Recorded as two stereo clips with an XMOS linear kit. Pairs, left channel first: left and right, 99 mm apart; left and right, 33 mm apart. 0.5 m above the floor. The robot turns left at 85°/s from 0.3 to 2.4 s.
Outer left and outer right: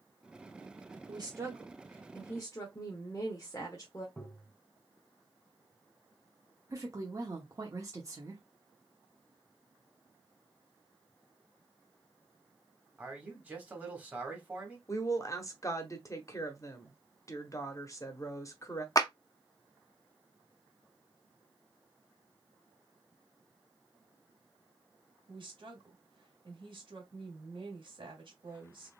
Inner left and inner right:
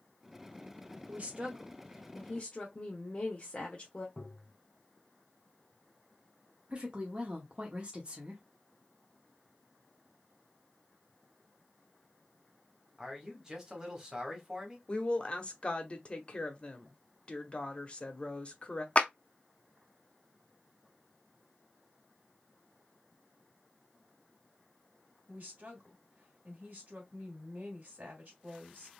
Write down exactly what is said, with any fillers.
We struck, and he struck me many savage blows. Perfectly well, quite rested, sir. Are you just a little sorry for me? We will ask God to take care of them, dear daughter, said Rose. Correct. We struggled, and he struck me many savage blows.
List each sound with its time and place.
1.1 s a woman speaking: 115° right, 1.0 m; by 4.1 s 135° left, 1.0 m
4.2 s tapping: 10° left (ahead or behind), 0.7 m
6.7 s a woman speaking: 30° right (ahead or behind), 0.9 m
13.0 s a man speaking: 15° right (ahead or behind), 1.6 m
14.9 s a woman speaking: 35° left (ahead or behind), 0.9 m
18.9 s a clap: 35° left (ahead or behind), 0.8 m
25.3 s a woman speaking: 60° right (ahead or behind), 1.9 m